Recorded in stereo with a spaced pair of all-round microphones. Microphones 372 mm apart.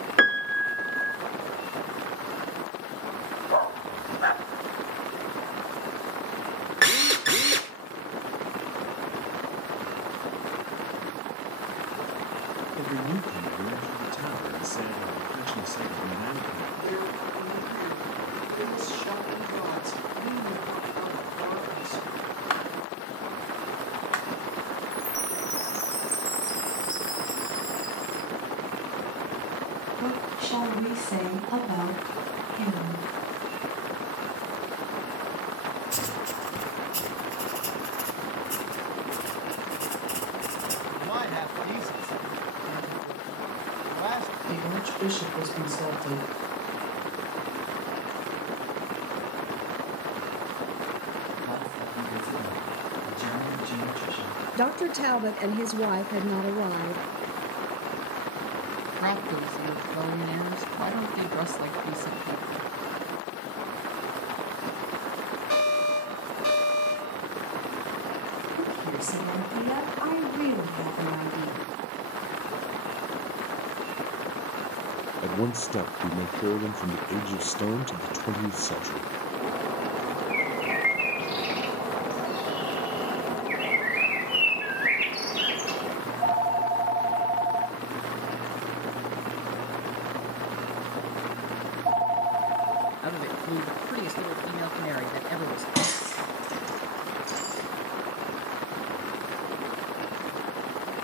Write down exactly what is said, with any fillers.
What shall we say about him? The Archbishop was consulted. Doctor Talbot and his wife had not arrived. Drop those little billionaires. Why don't they dress like decent people? Here's an idea. I really have an idea. At one step, we may carry them from the age of stone to the twentieth century. Out of it flew the prettiest little female canary that ever was found.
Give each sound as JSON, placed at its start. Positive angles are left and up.
{"t": 0.2, "sound": "a piano", "side_deg": -35, "distance_m": 0.6}
{"t": 3.5, "sound": "a dog barking", "side_deg": 30, "distance_m": 0.7}
{"t": 6.8, "sound": "a drill", "side_deg": -30, "distance_m": 1.0}
{"t": 12.8, "sound": "a man speaking", "side_deg": -35, "distance_m": 1.4}
{"t": 16.8, "sound": "a woman speaking", "side_deg": -85, "distance_m": 3.5}
{"t": 22.5, "sound": "a clap", "side_deg": 55, "distance_m": 1.5}
{"t": 24.9, "sound": "a chime", "side_deg": -75, "distance_m": 3.5}
{"t": 30.0, "sound": "a woman speaking", "side_deg": -55, "distance_m": 7.0}
{"t": 35.9, "sound": "writing", "side_deg": -75, "distance_m": 1.6}
{"t": 40.9, "sound": "a man speaking", "side_deg": -75, "distance_m": 0.9}
{"t": 44.5, "sound": "a woman speaking", "side_deg": -25, "distance_m": 4.0}
{"t": 51.5, "sound": "a man speaking", "side_deg": -75, "distance_m": 8.0}
{"t": 54.6, "sound": "a woman speaking", "side_deg": -25, "distance_m": 0.7}
{"t": 59.0, "sound": "a woman speaking", "side_deg": -65, "distance_m": 1.1}
{"t": 65.5, "sound": "an alarm", "side_deg": -50, "distance_m": 4.5}
{"t": 68.6, "sound": "a woman speaking", "side_deg": -55, "distance_m": 5.5}
{"t": 75.2, "sound": "a man speaking", "side_deg": 15, "distance_m": 0.5}
{"t": 79.4, "sound": "a bird", "side_deg": -5, "distance_m": 3.0}
{"t": 86.0, "sound": "a phone ringing", "side_deg": -20, "distance_m": 0.6}
{"t": 93.0, "sound": "a man speaking", "side_deg": 35, "distance_m": 0.7}
{"t": 95.8, "sound": "breaking glass", "side_deg": 10, "distance_m": 5.5}